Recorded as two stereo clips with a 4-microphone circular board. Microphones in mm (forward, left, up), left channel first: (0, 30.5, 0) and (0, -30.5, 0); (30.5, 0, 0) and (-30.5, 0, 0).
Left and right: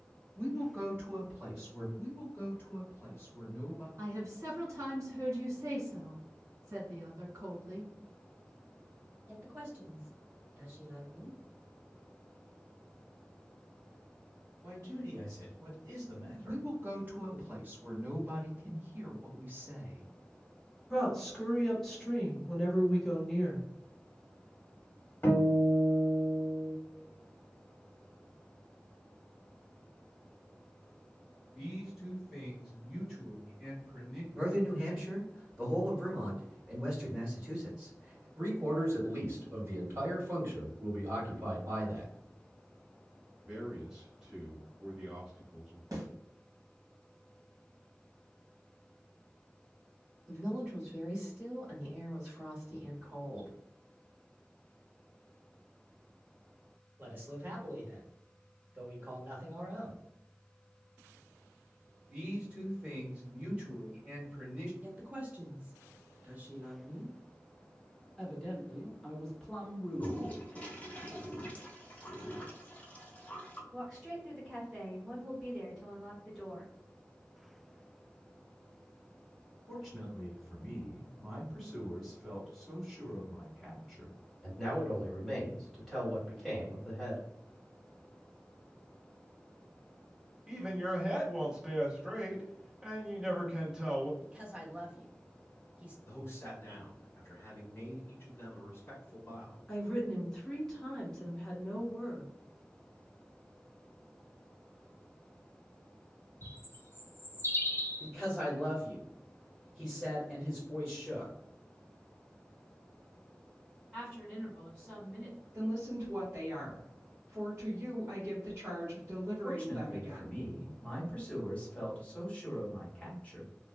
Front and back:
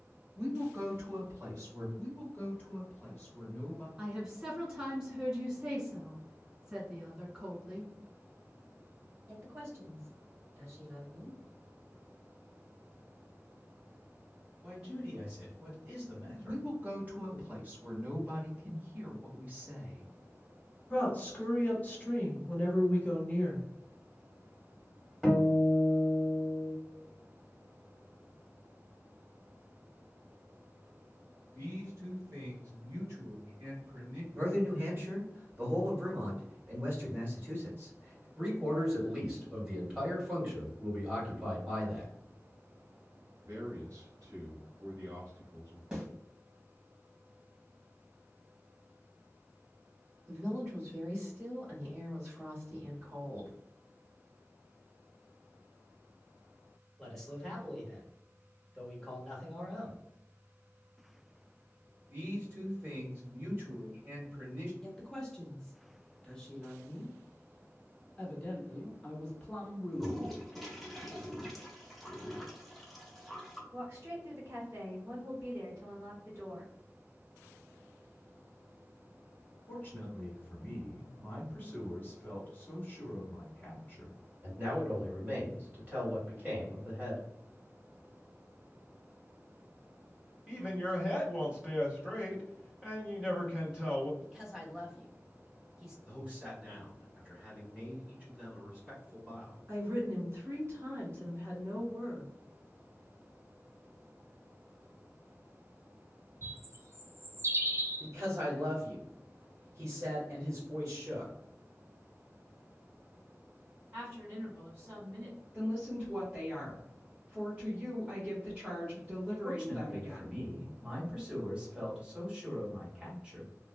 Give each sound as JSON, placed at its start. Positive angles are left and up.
{"t": 0.3, "sound": "a woman speaking", "azimuth_deg": -130, "distance_m": 1.4}
{"t": 2.0, "sound": "a woman speaking", "azimuth_deg": 60, "distance_m": 1.2}
{"t": 4.0, "sound": "a woman speaking", "azimuth_deg": -105, "distance_m": 1.7}
{"t": 9.3, "sound": "a woman speaking", "azimuth_deg": -145, "distance_m": 1.8}
{"t": 14.6, "sound": "a man speaking", "azimuth_deg": -115, "distance_m": 2.0}
{"t": 16.4, "sound": "a woman speaking", "azimuth_deg": -130, "distance_m": 1.0}
{"t": 20.9, "sound": "a woman speaking", "azimuth_deg": 15, "distance_m": 1.1}
{"t": 25.2, "sound": "a guitar", "azimuth_deg": 85, "distance_m": 1.5}
{"t": 31.5, "sound": "a man speaking", "azimuth_deg": -165, "distance_m": 1.9}
{"t": 34.3, "sound": "a man speaking", "azimuth_deg": -155, "distance_m": 1.7}
{"t": 38.4, "sound": "a man speaking", "azimuth_deg": -115, "distance_m": 1.8}
{"t": 43.4, "sound": "a man speaking", "azimuth_deg": -170, "distance_m": 1.7}
{"t": 45.9, "sound": "a snare drum", "azimuth_deg": -105, "distance_m": 1.4}
{"t": 50.3, "sound": "a woman speaking", "azimuth_deg": -150, "distance_m": 1.9}
{"t": 57.0, "sound": "a man speaking", "azimuth_deg": -80, "distance_m": 1.2}
{"t": 62.1, "sound": "a man speaking", "azimuth_deg": -155, "distance_m": 1.5}
{"t": 64.8, "sound": "a woman speaking", "azimuth_deg": -65, "distance_m": 0.8}
{"t": 68.2, "sound": "a man speaking", "azimuth_deg": 30, "distance_m": 0.7}
{"t": 69.9, "sound": "a toilet flushing", "azimuth_deg": 85, "distance_m": 0.6}
{"t": 73.7, "sound": "a woman speaking", "azimuth_deg": -175, "distance_m": 1.6}
{"t": 79.7, "sound": "a man speaking", "azimuth_deg": 5, "distance_m": 1.5}
{"t": 84.4, "sound": "a man speaking", "azimuth_deg": 180, "distance_m": 1.6}
{"t": 90.5, "sound": "a man speaking", "azimuth_deg": -145, "distance_m": 1.0}
{"t": 94.2, "sound": "a woman speaking", "azimuth_deg": -120, "distance_m": 0.7}
{"t": 96.1, "sound": "a man speaking", "azimuth_deg": 120, "distance_m": 1.1}
{"t": 99.7, "sound": "a woman speaking", "azimuth_deg": 170, "distance_m": 1.3}
{"t": 106.4, "sound": "a bird", "azimuth_deg": 140, "distance_m": 0.7}
{"t": 108.0, "sound": "a woman speaking", "azimuth_deg": -165, "distance_m": 1.3}
{"t": 113.9, "sound": "a woman speaking", "azimuth_deg": -155, "distance_m": 1.6}
{"t": 115.5, "sound": "a woman speaking", "azimuth_deg": -125, "distance_m": 1.2}
{"t": 119.4, "sound": "a man speaking", "azimuth_deg": 125, "distance_m": 1.2}